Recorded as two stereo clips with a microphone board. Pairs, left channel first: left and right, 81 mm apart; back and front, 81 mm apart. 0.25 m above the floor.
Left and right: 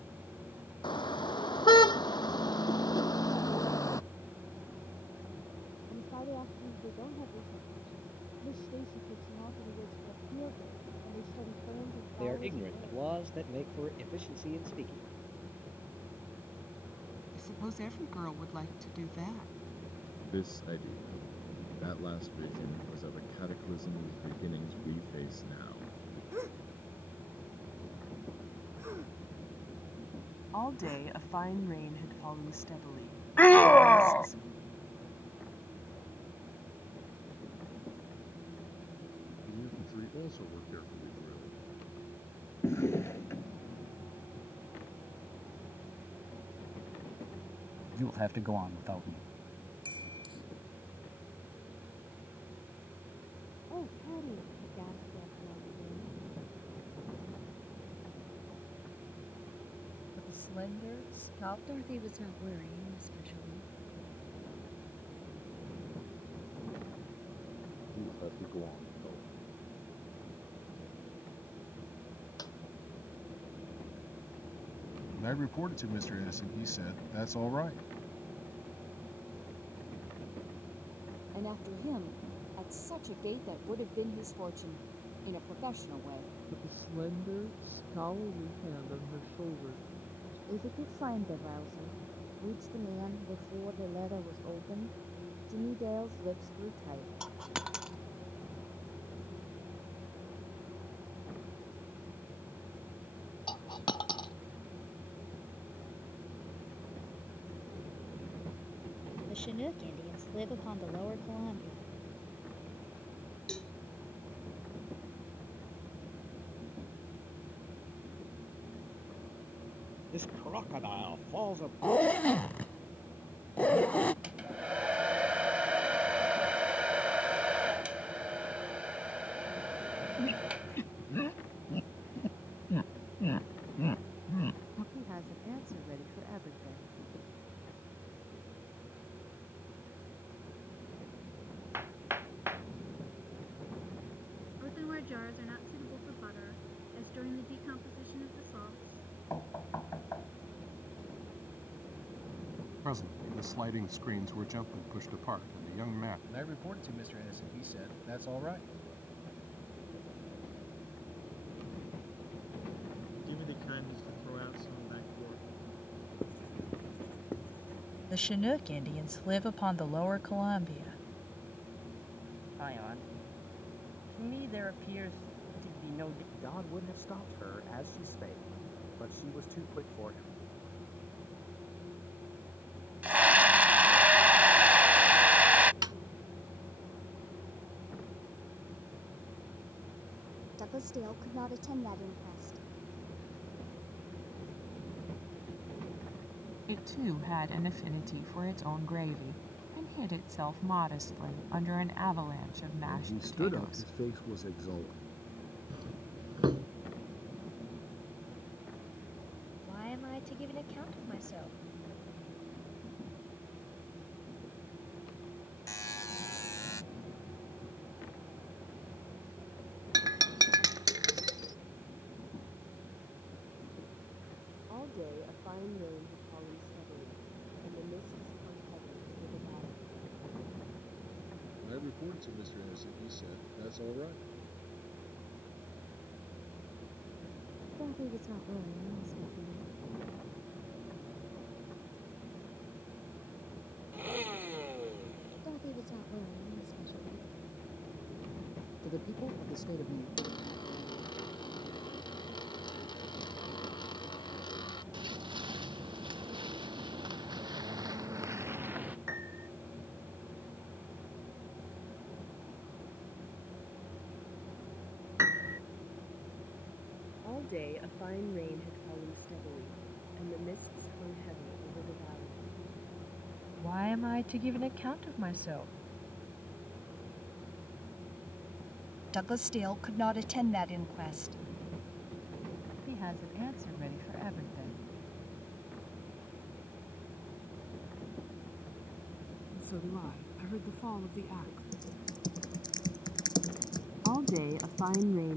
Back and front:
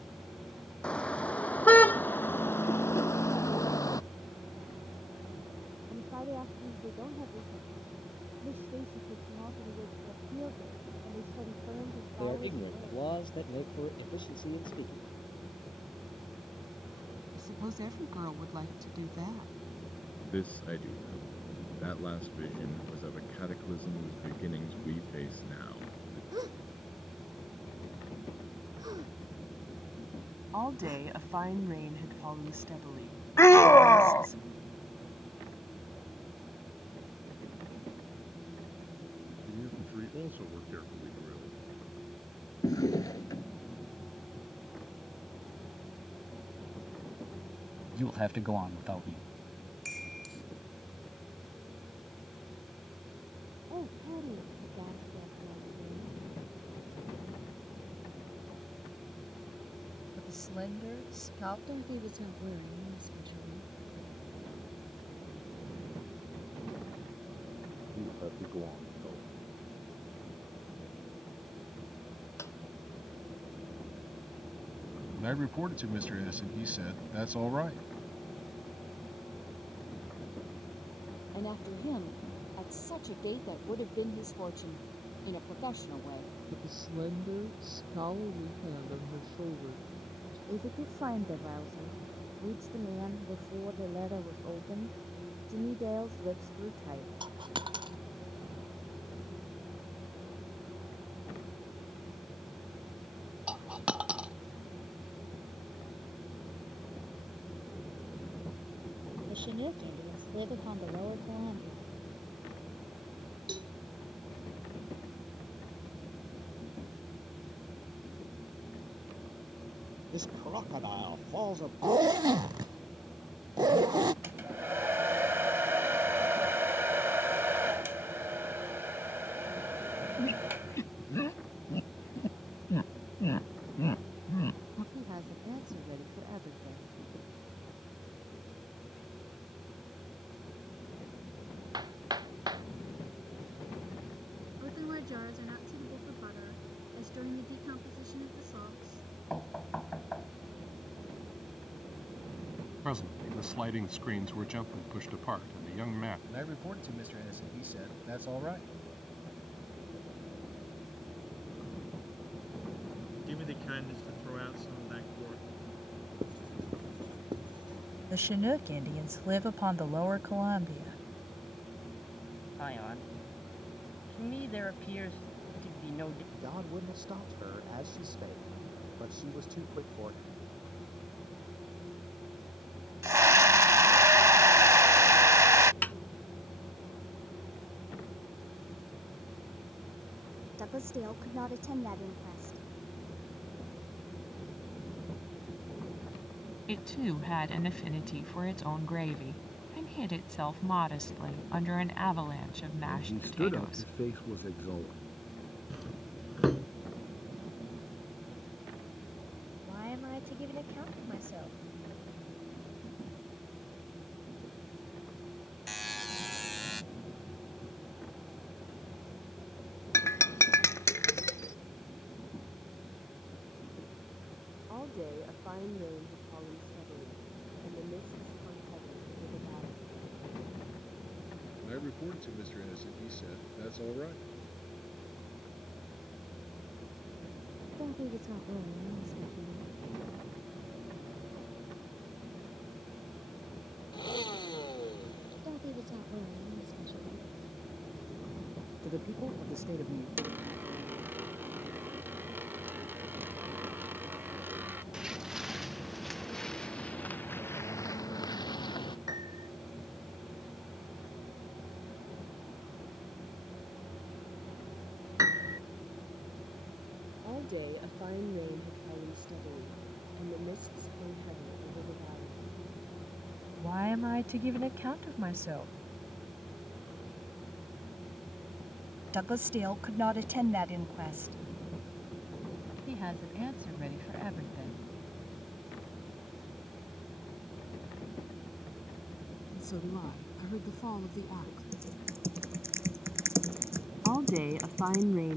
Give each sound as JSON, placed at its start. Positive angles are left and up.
{"t": 0.8, "sound": "a car horn", "azimuth_deg": 105}
{"t": 5.9, "sound": "a woman speaking", "azimuth_deg": 65}
{"t": 12.2, "sound": "a man speaking", "azimuth_deg": -170}
{"t": 17.4, "sound": "a woman speaking", "azimuth_deg": 5}
{"t": 20.2, "sound": "a man speaking", "azimuth_deg": 110}
{"t": 26.3, "sound": "a gasp", "azimuth_deg": -35}
{"t": 30.5, "sound": "a woman speaking", "azimuth_deg": 45}
{"t": 33.4, "sound": "a scream", "azimuth_deg": 145}
{"t": 39.5, "sound": "a man speaking", "azimuth_deg": 65}
{"t": 42.6, "sound": "a drawer", "azimuth_deg": 140}
{"t": 48.0, "sound": "a man speaking", "azimuth_deg": -70}
{"t": 49.9, "sound": "a chime", "azimuth_deg": -90}
{"t": 53.7, "sound": "a woman speaking", "azimuth_deg": 30}
{"t": 60.2, "sound": "a woman speaking", "azimuth_deg": 105}
{"t": 61.7, "sound": "a woman speaking", "azimuth_deg": -15}
{"t": 67.9, "sound": "a man speaking", "azimuth_deg": 50}
{"t": 72.4, "sound": "a squeak", "azimuth_deg": 125}
{"t": 75.2, "sound": "a man speaking", "azimuth_deg": 65}
{"t": 81.3, "sound": "a woman speaking", "azimuth_deg": -140}
{"t": 86.5, "sound": "a woman speaking", "azimuth_deg": -25}
{"t": 90.5, "sound": "a woman speaking", "azimuth_deg": -50}
{"t": 97.2, "sound": "a dropped coin", "azimuth_deg": -10}
{"t": 103.5, "sound": "a dropped coin", "azimuth_deg": 75}
{"t": 109.3, "sound": "a woman speaking", "azimuth_deg": 5}
{"t": 113.5, "sound": "a cowbell", "azimuth_deg": 10}
{"t": 120.1, "sound": "a man speaking", "azimuth_deg": -30}
{"t": 121.8, "sound": "a zipper", "azimuth_deg": 20}
{"t": 124.2, "sound": "a hair dryer", "azimuth_deg": -30}
{"t": 130.2, "sound": "a squeak", "azimuth_deg": 140}
{"t": 134.9, "sound": "a woman speaking", "azimuth_deg": -30}
{"t": 141.7, "sound": "hammering", "azimuth_deg": -30}
{"t": 144.6, "sound": "a woman speaking", "azimuth_deg": -25}
{"t": 149.3, "sound": "knocking", "azimuth_deg": 105}
{"t": 152.8, "sound": "a man speaking", "azimuth_deg": -75}
{"t": 156.3, "sound": "a man speaking", "azimuth_deg": -45}
{"t": 163.3, "sound": "a man speaking", "azimuth_deg": 90}
{"t": 166.2, "sound": "writing", "azimuth_deg": 20}
{"t": 168.1, "sound": "a woman speaking", "azimuth_deg": 15}
{"t": 172.6, "sound": "a man speaking", "azimuth_deg": -120}
{"t": 176.3, "sound": "a man speaking", "azimuth_deg": 25}
{"t": 183.0, "sound": "a scream", "azimuth_deg": -30}
{"t": 185.8, "sound": "a snare drum", "azimuth_deg": -115}
{"t": 190.6, "sound": "a woman speaking", "azimuth_deg": -55}
{"t": 196.7, "sound": "a woman speaking", "azimuth_deg": -100}
{"t": 202.8, "sound": "a man speaking", "azimuth_deg": 120}
{"t": 205.7, "sound": "a doorbell", "azimuth_deg": -90}
{"t": 209.6, "sound": "a woman speaking", "azimuth_deg": 20}
{"t": 215.7, "sound": "a buzzer", "azimuth_deg": 95}
{"t": 219.9, "sound": "breaking glass", "azimuth_deg": -125}
{"t": 224.7, "sound": "a woman speaking", "azimuth_deg": -65}
{"t": 231.6, "sound": "a man speaking", "azimuth_deg": -105}
{"t": 237.8, "sound": "a woman speaking", "azimuth_deg": -40}
{"t": 243.9, "sound": "a blender", "azimuth_deg": -160}
{"t": 245.4, "sound": "a woman speaking", "azimuth_deg": 40}
{"t": 248.8, "sound": "a man speaking", "azimuth_deg": 55}
{"t": 250.2, "sound": "a dropped coin", "azimuth_deg": 65}
{"t": 254.9, "sound": "footsteps", "azimuth_deg": -80}
{"t": 259.1, "sound": "a piano", "azimuth_deg": -30}
{"t": 265.2, "sound": "a piano", "azimuth_deg": -40}
{"t": 267.2, "sound": "a woman speaking", "azimuth_deg": 20}
{"t": 273.6, "sound": "a woman speaking", "azimuth_deg": -35}
{"t": 279.1, "sound": "a woman speaking", "azimuth_deg": -25}
{"t": 282.9, "sound": "a woman speaking", "azimuth_deg": -60}
{"t": 289.5, "sound": "a woman speaking", "azimuth_deg": 150}
{"t": 291.7, "sound": "typing on a keyboard", "azimuth_deg": 60}
{"t": 294.0, "sound": "a woman speaking", "azimuth_deg": -65}